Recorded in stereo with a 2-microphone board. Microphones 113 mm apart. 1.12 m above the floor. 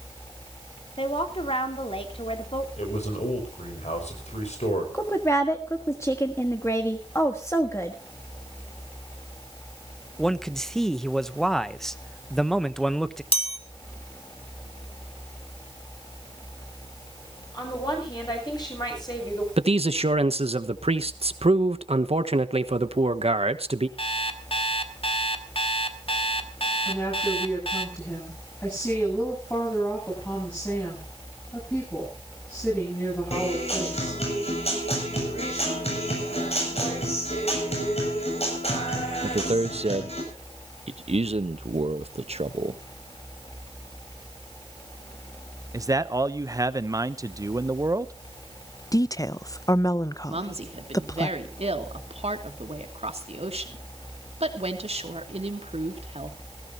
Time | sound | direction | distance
1.0 | a woman speaking | 55° left (ahead or behind) | 3 m
2.8 | a man speaking | 80° left | 5.5 m
4.9 | a woman speaking | 25° left (ahead or behind) | 1.5 m
10.2 | a man speaking | 5° left (ahead or behind) | 0.8 m
13.3 | a chime | 60° left (ahead or behind) | 1.8 m
17.5 | a woman speaking | 40° left (ahead or behind) | 8 m
19.6 | a man speaking | 65° right (ahead or behind) | 1.2 m
24.0 | an alarm clock | 55° left (ahead or behind) | 1.8 m
26.9 | a woman speaking | 20° left (ahead or behind) | 9.5 m
33.3 | a guitar | 65° left (ahead or behind) | 7 m
39.2 | a man speaking | 65° right (ahead or behind) | 0.9 m
45.7 | a man speaking | 30° right (ahead or behind) | 0.7 m
48.9 | a woman speaking | 30° left (ahead or behind) | 0.6 m
50.3 | a woman speaking | 65° right (ahead or behind) | 2.5 m